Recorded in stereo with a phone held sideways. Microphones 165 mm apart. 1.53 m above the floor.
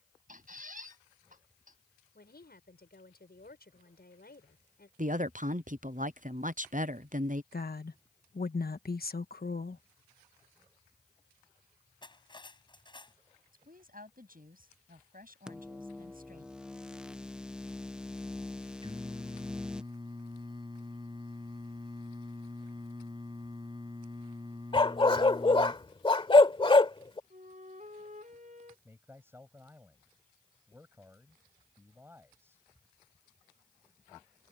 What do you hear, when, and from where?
0.3 s a squeak: 60° right (ahead or behind)
2.1 s a woman speaking: 85° left
5.0 s a woman speaking: 55° right (ahead or behind)
7.5 s a woman speaking: 75° left (ahead or behind)
12.0 s cutlery clinking: 30° left (ahead or behind)
13.5 s a woman speaking: 65° right (ahead or behind)
15.5 s a microwave: 5° right (ahead or behind)
18.8 s singing: 30° right (ahead or behind)
24.7 s a dog barking: 35° left (ahead or behind)
27.3 s a flute: 55° right (ahead or behind)
28.9 s a man speaking: 15° right (ahead or behind)